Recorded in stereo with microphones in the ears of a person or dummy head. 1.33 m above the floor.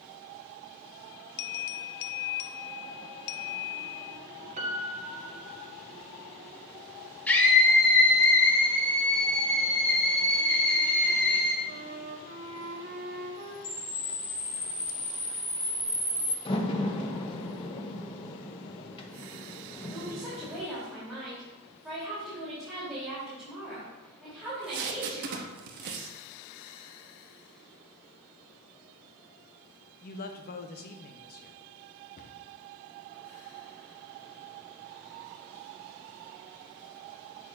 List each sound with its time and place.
1.4 s a bell: 60° left (ahead or behind), 0.6 m
4.6 s a piano: 45° right (ahead or behind), 0.9 m
7.3 s a scream: 5° left (ahead or behind), 0.6 m
11.7 s a flute: 45° right (ahead or behind), 1.4 m
13.6 s a camera shutter: 25° left (ahead or behind), 3 m
16.4 s a door slam: 30° left (ahead or behind), 1.0 m
19.9 s a woman speaking: centre (ahead or behind), 3 m
24.4 s tape being pulled: 50° right (ahead or behind), 0.9 m
30.0 s a woman speaking: 50° left (ahead or behind), 0.8 m
32.2 s a cupboard door: 45° left (ahead or behind), 1.0 m